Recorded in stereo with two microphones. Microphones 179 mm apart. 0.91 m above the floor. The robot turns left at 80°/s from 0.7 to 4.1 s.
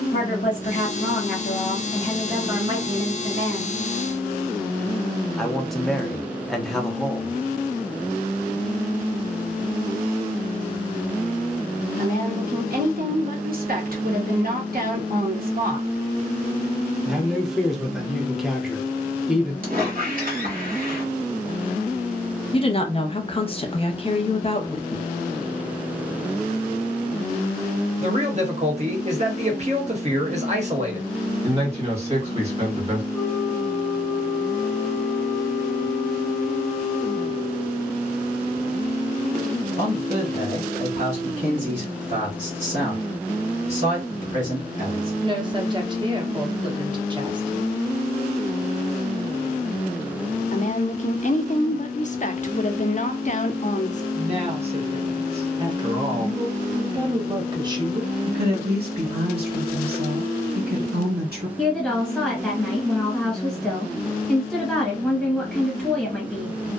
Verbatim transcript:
Margaret was perhaps wrong after all, and Henry Dunbar might be an innocent man. I want to marry and have a home. A man looking anything but respect would have been knocked down on the spot. Have no fears about that. You can capture it. Even. You do not know how constantly I carry you about with me. The real difficulty is that the appeal to fear is isolated. In nineteen oh six, we spent the best... On the third day, they passed Mackenzie's farthest south, the site of the present Alice. No subject here for flippant jest. A man looking anything but respect would have been knocked down on the... Now, said Higgins, after all... That would love to shoot it. He could at least be honest with himself. He could own the truth. Here the doll saw it that night when all the house was still, and stood about it wondering what kind of toy it might be.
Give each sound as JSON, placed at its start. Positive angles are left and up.
{"t": 0.1, "sound": "a woman speaking", "azimuth_deg": 130, "distance_m": 1.5}
{"t": 5.4, "sound": "a man speaking", "side_deg": 0, "distance_m": 0.6}
{"t": 12.0, "sound": "a woman speaking", "side_deg": -60, "distance_m": 0.9}
{"t": 17.1, "sound": "a man speaking", "side_deg": 0, "distance_m": 0.6}
{"t": 19.6, "sound": "a squeak", "side_deg": -55, "distance_m": 1.1}
{"t": 22.5, "sound": "a woman speaking", "side_deg": 35, "distance_m": 0.7}
{"t": 28.0, "sound": "a man speaking", "side_deg": -45, "distance_m": 0.9}
{"t": 31.4, "sound": "a man speaking", "side_deg": -35, "distance_m": 1.6}
{"t": 33.1, "sound": "a flute", "side_deg": 5, "distance_m": 1.1}
{"t": 39.8, "sound": "a man speaking", "side_deg": -45, "distance_m": 1.2}
{"t": 45.2, "sound": "a woman speaking", "side_deg": -30, "distance_m": 0.8}
{"t": 50.5, "sound": "a woman speaking", "side_deg": 45, "distance_m": 0.5}
{"t": 54.1, "sound": "a woman speaking", "side_deg": -35, "distance_m": 1.0}
{"t": 55.6, "sound": "a woman speaking", "side_deg": -25, "distance_m": 0.8}
{"t": 58.2, "sound": "a woman speaking", "side_deg": -65, "distance_m": 1.5}
{"t": 61.6, "sound": "a woman speaking", "side_deg": 5, "distance_m": 1.3}